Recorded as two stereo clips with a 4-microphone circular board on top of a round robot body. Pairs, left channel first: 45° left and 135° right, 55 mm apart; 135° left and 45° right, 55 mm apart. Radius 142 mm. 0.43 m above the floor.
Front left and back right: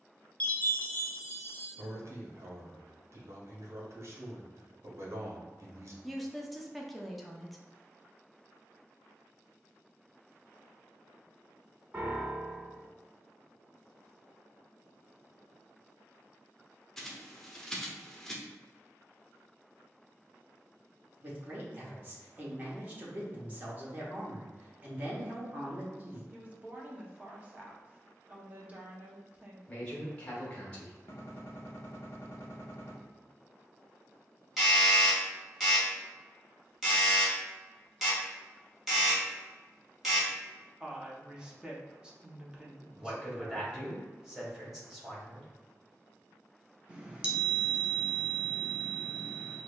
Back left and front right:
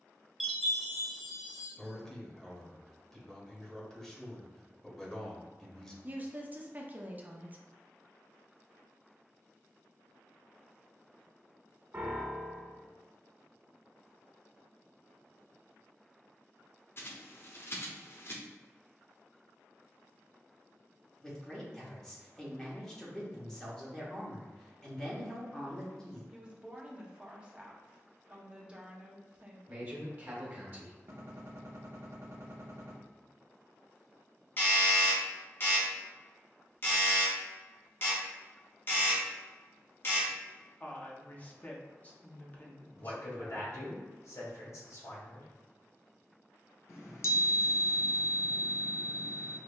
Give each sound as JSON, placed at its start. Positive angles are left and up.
{"t": 0.4, "sound": "a chime", "azimuth_deg": 30, "distance_m": 1.4}
{"t": 1.8, "sound": "a man speaking", "azimuth_deg": -145, "distance_m": 1.2}
{"t": 6.0, "sound": "a woman speaking", "azimuth_deg": -45, "distance_m": 0.8}
{"t": 11.9, "sound": "a piano", "azimuth_deg": -80, "distance_m": 1.4}
{"t": 17.0, "sound": "a bird", "azimuth_deg": 125, "distance_m": 0.9}
{"t": 21.2, "sound": "a man speaking", "azimuth_deg": -155, "distance_m": 1.4}
{"t": 26.3, "sound": "a woman speaking", "azimuth_deg": -100, "distance_m": 1.2}
{"t": 29.7, "sound": "a man speaking", "azimuth_deg": -20, "distance_m": 1.5}
{"t": 31.1, "sound": "a gunshot", "azimuth_deg": 0, "distance_m": 0.7}
{"t": 34.6, "sound": "a doorbell", "azimuth_deg": 140, "distance_m": 1.9}
{"t": 40.8, "sound": "a woman speaking", "azimuth_deg": 160, "distance_m": 1.0}
{"t": 43.0, "sound": "a man speaking", "azimuth_deg": 140, "distance_m": 1.7}
{"t": 46.9, "sound": "a chime", "azimuth_deg": 155, "distance_m": 0.9}